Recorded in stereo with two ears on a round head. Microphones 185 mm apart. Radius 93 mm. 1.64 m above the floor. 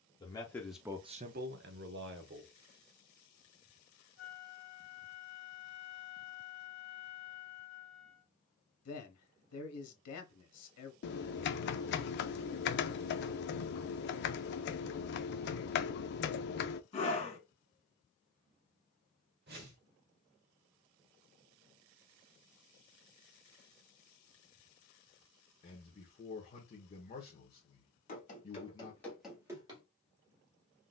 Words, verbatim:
The method is both simple and reliable. Then there is dampness. And before hunting them mercilessly, you would not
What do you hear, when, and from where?
0.2 s a man speaking: 20° left (ahead or behind), 0.8 m; by 2.5 s 55° right (ahead or behind), 1.2 m
4.2 s a flute: 65° left (ahead or behind), 1.9 m
8.8 s a man speaking: 85° left, 0.9 m
11.0 s typing on a keyboard: 55° left (ahead or behind), 0.5 m
16.9 s a scream: 30° left (ahead or behind), 2 m
19.5 s a whoosh: 50° right (ahead or behind), 1.0 m
25.6 s a man speaking: 35° left (ahead or behind), 1.0 m
28.1 s running footsteps: 45° left (ahead or behind), 2 m; by 29.8 s 25° right (ahead or behind), 1.9 m